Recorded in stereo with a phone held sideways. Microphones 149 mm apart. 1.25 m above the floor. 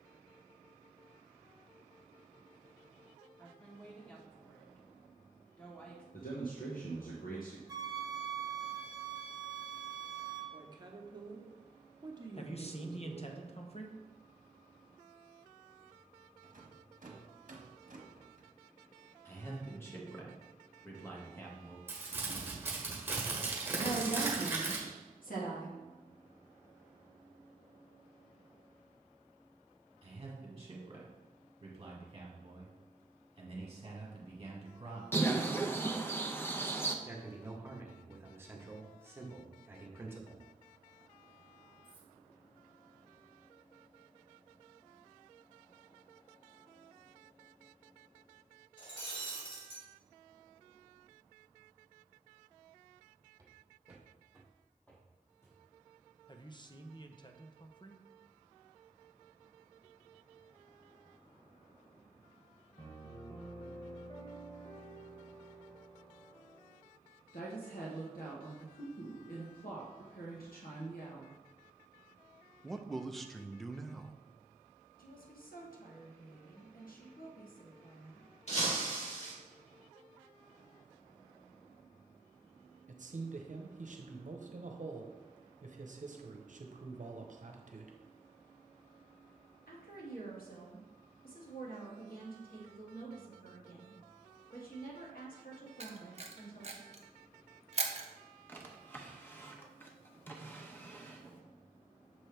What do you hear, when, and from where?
3.4 s a woman speaking: 20° left (ahead or behind), 0.9 m
6.1 s a man speaking: 70° left (ahead or behind), 0.8 m
7.7 s a flute: 20° right (ahead or behind), 0.9 m
10.5 s a woman speaking: 30° right (ahead or behind), 0.9 m
12.4 s a man speaking: 45° left (ahead or behind), 0.8 m
16.4 s a rattle: 60° right (ahead or behind), 1.0 m
19.2 s a man speaking: 15° left (ahead or behind), 1.3 m
21.9 s crumpling: 15° right (ahead or behind), 1.4 m
23.8 s a woman speaking: 70° left (ahead or behind), 1.7 m
30.0 s a man speaking: 30° right (ahead or behind), 1.4 m
35.1 s a bird: 15° left (ahead or behind), 0.5 m
37.0 s a man speaking: 15° right (ahead or behind), 1.1 m
41.8 s cutlery clinking: 45° left (ahead or behind), 1.6 m
48.8 s breaking glass: 40° left (ahead or behind), 1.8 m
53.4 s footsteps: 20° right (ahead or behind), 1.6 m; by 55.6 s 20° left (ahead or behind), 2 m
56.3 s a man speaking: 30° left (ahead or behind), 0.5 m
62.8 s a piano: 35° left (ahead or behind), 1.5 m
67.3 s a woman speaking: 80° left, 0.9 m
72.6 s a man speaking: centre (ahead or behind), 0.5 m
75.0 s a woman speaking: 75° left (ahead or behind), 1.1 m
78.5 s breaking glass: 50° left (ahead or behind), 2.0 m
82.9 s a man speaking: 60° right (ahead or behind), 0.8 m
89.7 s a woman speaking: 85° left, 1.9 m
95.8 s a camera shutter: 45° right (ahead or behind), 0.7 m
98.5 s a drawer: 15° left (ahead or behind), 0.7 m